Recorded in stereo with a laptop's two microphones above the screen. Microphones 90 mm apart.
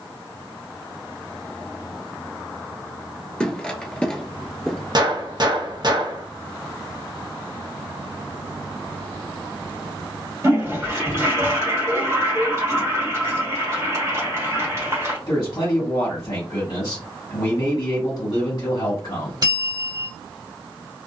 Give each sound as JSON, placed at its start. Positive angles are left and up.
{"t": 3.4, "sound": "footsteps", "side_deg": 10, "distance_m": 1.0}
{"t": 4.9, "sound": "a gunshot", "side_deg": -50, "distance_m": 0.5}
{"t": 10.4, "sound": "a toilet flushing", "side_deg": -35, "distance_m": 1.2}
{"t": 15.3, "sound": "a man speaking", "side_deg": 45, "distance_m": 1.7}
{"t": 19.4, "sound": "a bell", "side_deg": -45, "distance_m": 1.1}